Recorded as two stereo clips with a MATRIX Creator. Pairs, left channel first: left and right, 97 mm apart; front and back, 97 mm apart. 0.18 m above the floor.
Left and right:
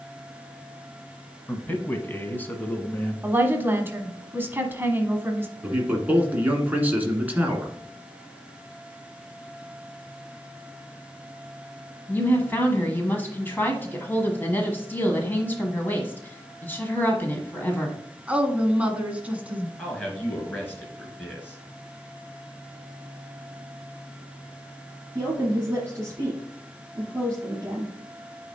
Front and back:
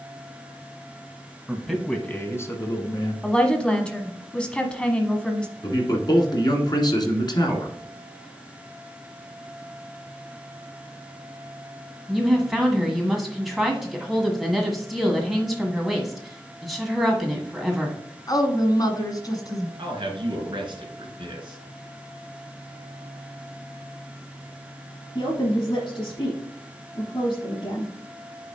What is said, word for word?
From Pickwick, eh? said the little man. A lighted lantern was kept hanging over Miss... He put both the young princes in the tower. You have found her. You must contrive to get hold of the net of steel that hangs from her waist, and shut her up in it forever. Oh, the mother is just as... I'll have you arrested for this. He opened his lips to speak, and closed them again.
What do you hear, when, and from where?
1.5 s a man speaking: 115° left, 1.0 m; by 3.1 s 25° left, 1.5 m
3.2 s a woman speaking: 65° right, 1.1 m
5.6 s a man speaking: 20° right, 1.9 m
12.1 s a woman speaking: 90° left, 1.6 m
18.3 s a woman speaking: 20° right, 1.4 m
19.8 s a man speaking: 160° left, 3 m
25.1 s a woman speaking: 35° right, 4 m